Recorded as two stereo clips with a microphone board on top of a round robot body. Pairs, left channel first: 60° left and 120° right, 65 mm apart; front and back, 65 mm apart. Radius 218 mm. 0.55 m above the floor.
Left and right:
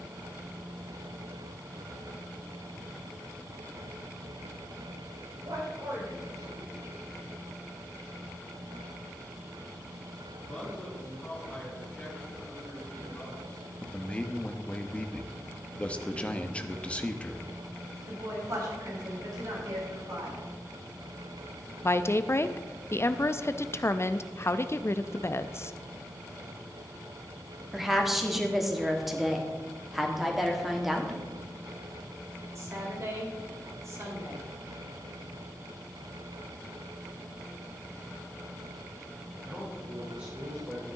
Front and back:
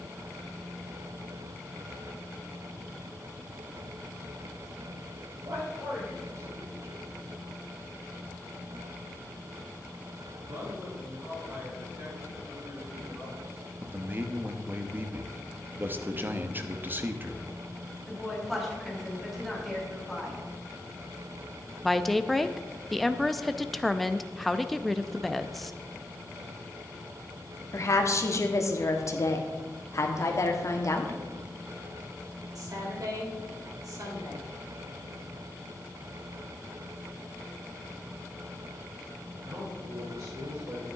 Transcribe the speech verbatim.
The maiden went away weeping. Thus the giant should have deceived her. The boy flushed crimson, but did not dare to reply. By daybreak, the empress had determined how to get rid of the beds. Perhaps she's your visitor of today. Hadn't I better find out? Saturday, Sunday.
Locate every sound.
5.4 s a man speaking: 145° right, 5.5 m
10.4 s a man speaking: 130° left, 5 m
13.8 s a man speaking: 130° left, 1.3 m
18.1 s a woman speaking: 95° right, 4.5 m
21.8 s a woman speaking: 85° left, 0.8 m
27.7 s a woman speaking: 35° right, 1.9 m
32.5 s a woman speaking: 160° right, 3.5 m
39.3 s a man speaking: 175° left, 3 m